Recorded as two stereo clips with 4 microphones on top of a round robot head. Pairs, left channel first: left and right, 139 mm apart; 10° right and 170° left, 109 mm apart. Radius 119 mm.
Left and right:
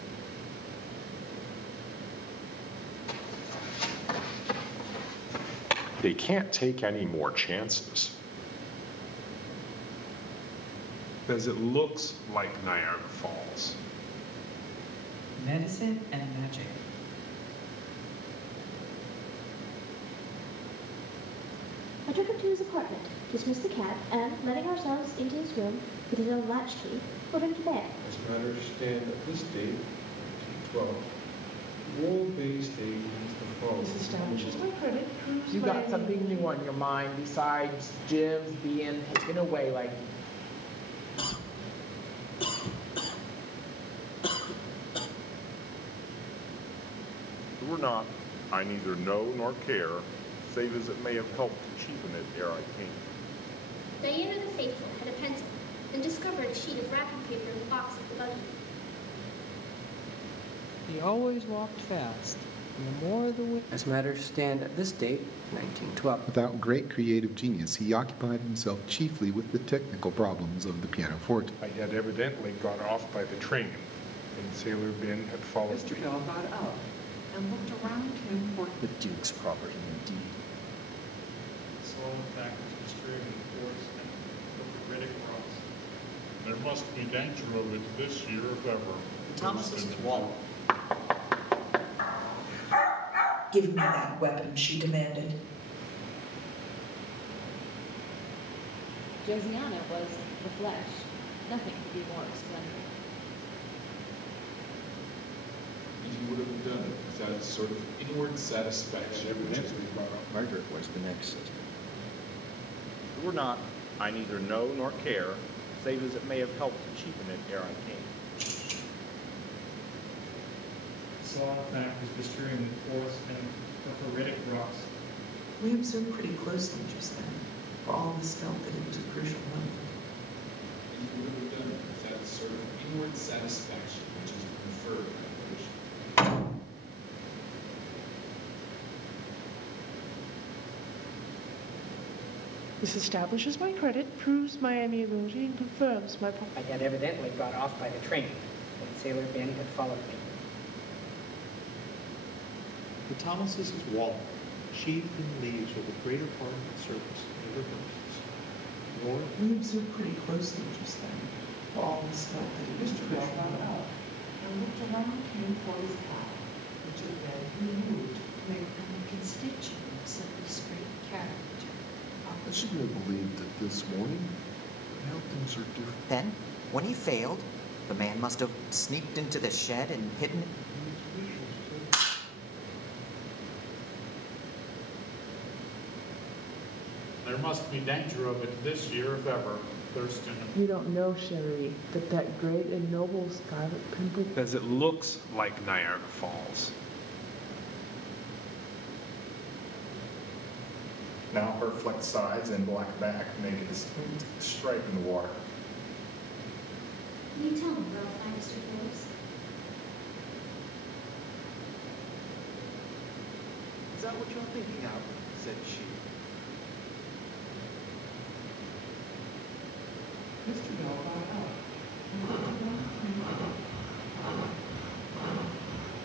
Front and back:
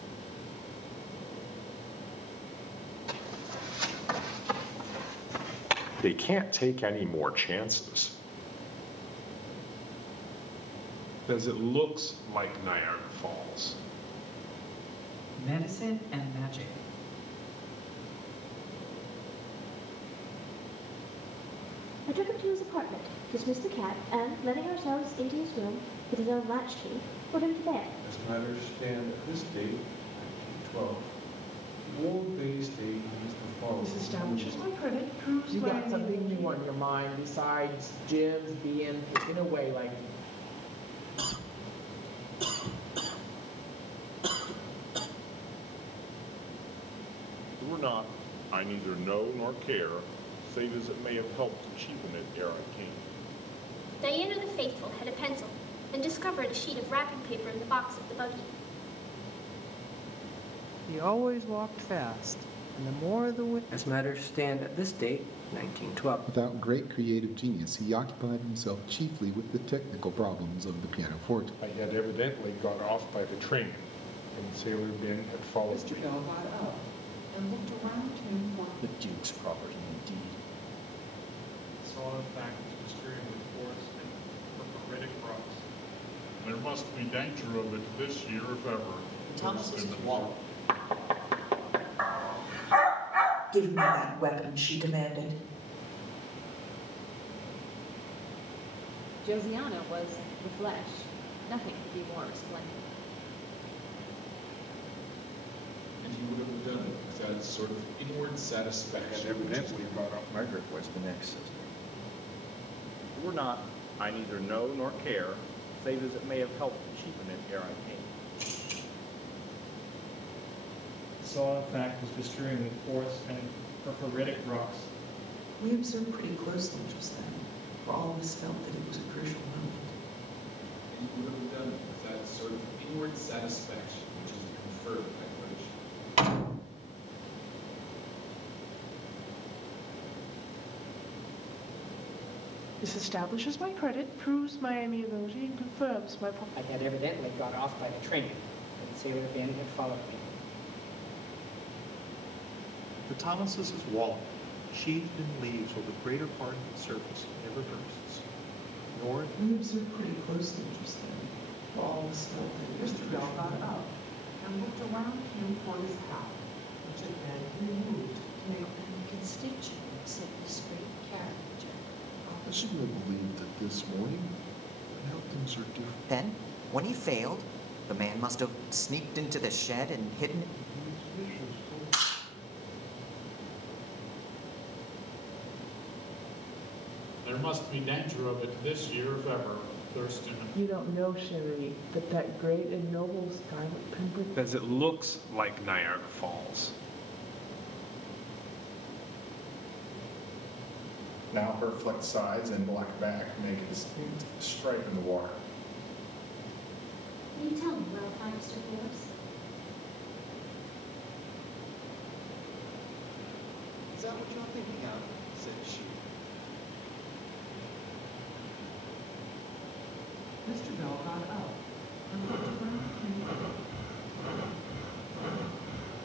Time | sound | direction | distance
3.1 | footsteps | 135° left | 2 m
6.0 | a man speaking | 25° left | 0.8 m
11.3 | a man speaking | 145° left | 1.1 m
15.4 | a man speaking | 100° right | 4 m
22.1 | a woman speaking | 145° right | 1.5 m
28.0 | a man speaking | 140° right | 5 m
33.8 | a woman speaking | 90° right | 1.8 m
35.5 | a woman speaking | 175° left | 1.1 m
39.1 | chopping | 85° right | 1.5 m
41.2 | a cough | 140° left | 1.1 m
47.6 | a man speaking | 160° left | 0.7 m
54.0 | a woman speaking | 65° left | 1.5 m
60.9 | a woman speaking | 110° left | 0.5 m
63.7 | a man speaking | 55° right | 0.7 m
66.3 | a man speaking | 175° right | 0.6 m
71.6 | a man speaking | straight ahead | 0.8 m
75.7 | a woman speaking | 170° left | 2.5 m
78.8 | a man speaking | 150° right | 0.8 m
81.8 | a man speaking | 110° right | 3.5 m
86.4 | a man speaking | 90° right | 1.8 m
89.3 | a man speaking | straight behind | 4.5 m
90.7 | knocking | straight behind | 1.1 m
92.0 | a dog barking | 95° left | 1.5 m
93.5 | a woman speaking | 130° right | 5.5 m
99.2 | a woman speaking | 140° left | 1.3 m
106.0 | a man speaking | 150° right | 4 m
108.9 | a man speaking | 100° left | 1.4 m
110.3 | a man speaking | 130° right | 1.2 m
113.2 | a man speaking | 160° right | 0.8 m
118.4 | a camera shutter | 120° right | 3 m
121.2 | a man speaking | 95° right | 7 m
125.6 | a woman speaking | 155° right | 4 m
130.9 | a man speaking | 120° right | 5.5 m
136.2 | a door slam | 165° left | 3 m
142.8 | a woman speaking | 100° right | 0.7 m
146.6 | a man speaking | 165° left | 2 m
153.1 | a man speaking | 110° left | 1.7 m
159.4 | a woman speaking | 155° right | 6 m
162.8 | a woman speaking | 130° right | 7.5 m
168.8 | a woman speaking | 175° right | 4 m
172.5 | a man speaking | 160° left | 1.2 m
176.1 | a man speaking | 140° left | 0.8 m
180.5 | a man speaking | 115° right | 6 m
181.9 | chewing | 160° right | 2.5 m
187.2 | a man speaking | 170° left | 4 m
190.6 | a woman speaking | 155° right | 0.9 m
194.4 | a man speaking | 135° left | 0.8 m
201.3 | a man speaking | 160° right | 4.5 m
207.3 | a woman speaking | 110° right | 3 m
213.9 | a man speaking | 165° right | 3 m
220.4 | a woman speaking | 100° right | 3.5 m
222.2 | breathing | 150° right | 2 m